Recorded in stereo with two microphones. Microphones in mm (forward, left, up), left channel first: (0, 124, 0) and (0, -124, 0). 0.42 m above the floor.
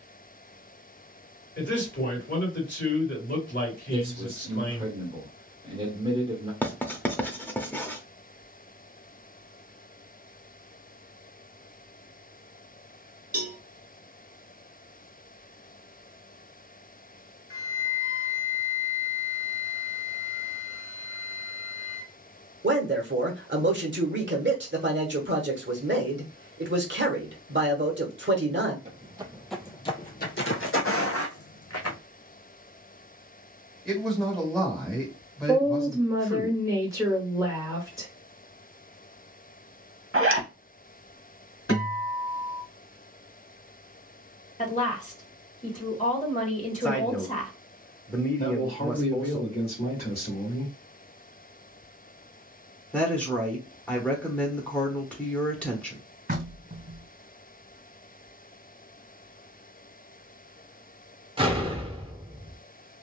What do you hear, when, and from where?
1.6 s a man speaking: 45° left (ahead or behind), 2 m
3.9 s a man speaking: 20° right (ahead or behind), 1.4 m
6.6 s writing: 10° left (ahead or behind), 0.6 m
13.3 s a cowbell: 70° right (ahead or behind), 0.8 m
17.5 s a flute: 60° left (ahead or behind), 0.8 m
22.6 s a man speaking: 45° right (ahead or behind), 1.1 m
28.9 s footsteps: 30° right (ahead or behind), 0.7 m; by 32.0 s 75° left (ahead or behind), 1.4 m
33.9 s a man speaking: centre (ahead or behind), 1.6 m
35.5 s a woman speaking: 15° right (ahead or behind), 1.2 m
40.1 s a zipper: 55° right (ahead or behind), 0.7 m
41.7 s a guitar: 60° left (ahead or behind), 1.4 m
44.6 s a woman speaking: 30° left (ahead or behind), 1.3 m
46.8 s a man speaking: 10° left (ahead or behind), 1.0 m
48.4 s a man speaking: 40° left (ahead or behind), 1.6 m
52.9 s a woman speaking: 5° left (ahead or behind), 0.9 m
56.3 s knocking: 35° right (ahead or behind), 2 m
61.4 s an explosion: 20° right (ahead or behind), 0.8 m